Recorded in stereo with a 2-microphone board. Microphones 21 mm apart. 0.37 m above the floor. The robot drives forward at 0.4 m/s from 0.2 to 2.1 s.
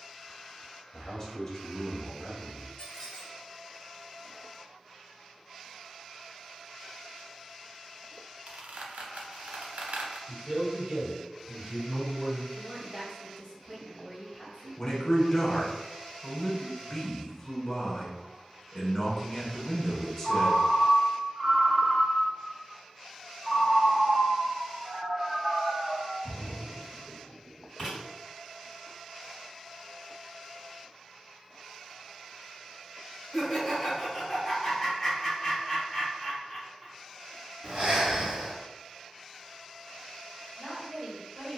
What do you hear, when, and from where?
0.9 s a man speaking: 20° left (ahead or behind), 0.9 m; by 2.7 s 15° left (ahead or behind), 1.1 m
2.8 s a squeak: 20° left (ahead or behind), 1.2 m
8.5 s a squeak: 85° right, 0.5 m
10.3 s a man speaking: 45° right (ahead or behind), 1.9 m
12.6 s a woman speaking: centre (ahead or behind), 1.5 m
14.8 s a man speaking: 20° left (ahead or behind), 0.8 m
20.2 s a ringtone: 20° right (ahead or behind), 0.8 m
26.2 s a splash: 30° right (ahead or behind), 1.0 m
27.8 s writing: 15° right (ahead or behind), 2.0 m
33.3 s laughter: 5° left (ahead or behind), 1.4 m
37.6 s breathing: 65° right (ahead or behind), 1.2 m
40.6 s a woman speaking: 35° right (ahead or behind), 1.6 m